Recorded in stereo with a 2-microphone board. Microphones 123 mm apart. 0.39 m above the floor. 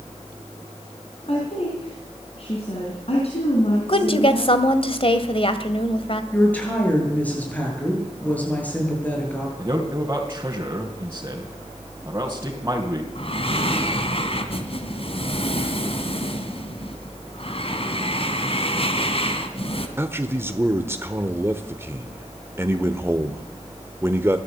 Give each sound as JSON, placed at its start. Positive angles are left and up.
{"t": 1.3, "sound": "a woman speaking", "side_deg": 55, "distance_m": 4.5}
{"t": 3.9, "sound": "a woman speaking", "side_deg": 45, "distance_m": 2.0}
{"t": 6.3, "sound": "a woman speaking", "side_deg": 10, "distance_m": 8.0}
{"t": 9.6, "sound": "a man speaking", "side_deg": -20, "distance_m": 3.0}
{"t": 13.2, "sound": "breathing", "side_deg": 50, "distance_m": 2.5}
{"t": 20.0, "sound": "a man speaking", "side_deg": -20, "distance_m": 1.2}